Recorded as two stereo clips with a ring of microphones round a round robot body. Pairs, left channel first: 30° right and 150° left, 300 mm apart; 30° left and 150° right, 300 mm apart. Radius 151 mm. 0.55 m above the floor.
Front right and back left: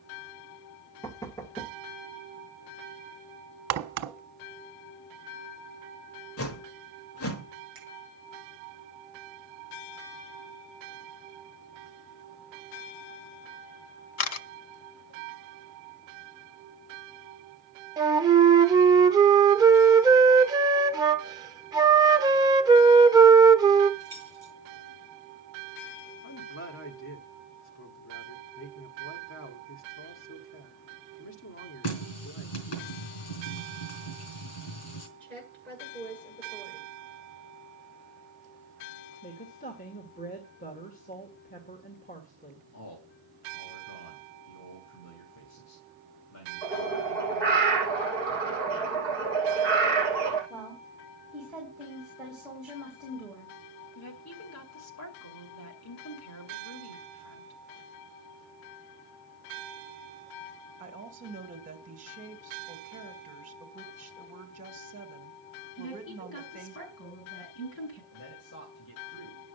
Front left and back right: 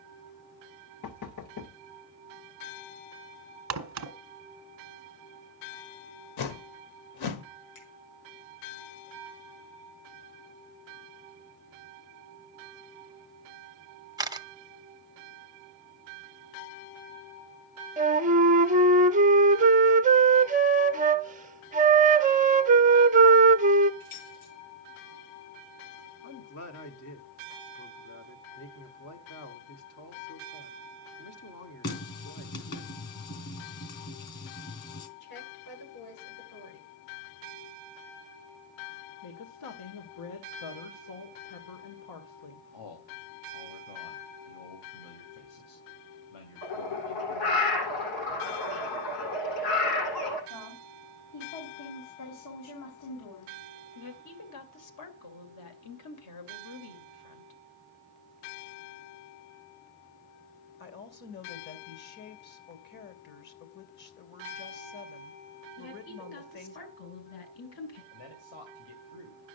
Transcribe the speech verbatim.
Make a stuffing of bread, butter, salt, pepper, and parsley. All. All are gone. The old familiar faces. Well, he said things that a soldier must endure. And I've even got the sparkle of that incomparable ruby in front. I also noted that these shapes or characters, of which there were just seven, were and written on the face. And I've even got the sparkle of that incomparable. And then it sought to get through.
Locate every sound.
1.0 s knocking: 50° left, 2 m
3.7 s a crack: 175° right, 1.4 m
6.4 s a whoosh: 15° left, 1.6 m
7.8 s a finger snap: 75° left, 8.5 m
14.2 s a camera shutter: 70° right, 0.7 m
18.0 s a flute: 150° right, 0.8 m
24.0 s keys jangling: 50° left, 8.5 m
26.2 s a man speaking: 5° left, 1.8 m
31.8 s a running tap: 30° right, 3 m
35.2 s a woman speaking: 55° left, 9.5 m
39.2 s a woman speaking: 30° left, 1.8 m
42.7 s a man speaking: 10° left, 2.5 m
46.6 s a bird: 55° left, 9 m
50.5 s a woman speaking: 65° left, 4 m
54.0 s a woman speaking: 5° left, 2.5 m
60.8 s a woman speaking: 85° left, 2.5 m
65.8 s a woman speaking: 25° left, 7 m
68.1 s a man speaking: 20° left, 2.5 m